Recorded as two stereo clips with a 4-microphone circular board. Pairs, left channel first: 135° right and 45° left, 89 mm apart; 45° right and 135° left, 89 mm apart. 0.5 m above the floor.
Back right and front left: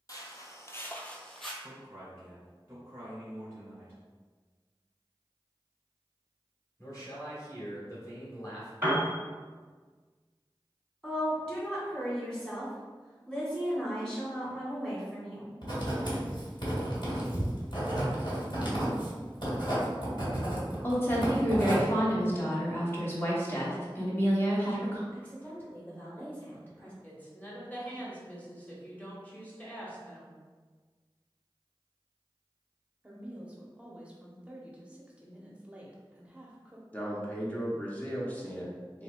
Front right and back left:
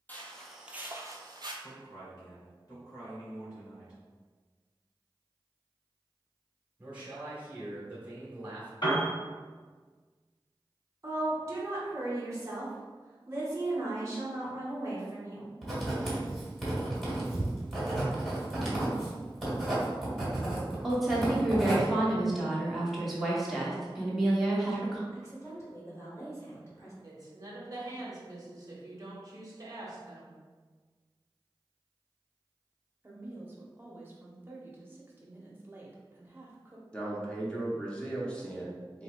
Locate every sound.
0.1 s footsteps: 110° right, 0.7 m; by 1.5 s 135° left, 0.8 m
1.6 s a man speaking: 10° right, 2.0 m
6.8 s a man speaking: 160° right, 1.5 m
8.8 s a piano: 20° right, 1.9 m
11.0 s a woman speaking: 155° left, 1.5 m
15.6 s writing: 135° right, 1.6 m
20.8 s a woman speaking: 135° right, 0.9 m
25.1 s a woman speaking: 80° right, 1.2 m
27.0 s a woman speaking: 160° left, 1.0 m
33.0 s a woman speaking: 105° left, 0.7 m
36.9 s a man speaking: 100° right, 0.7 m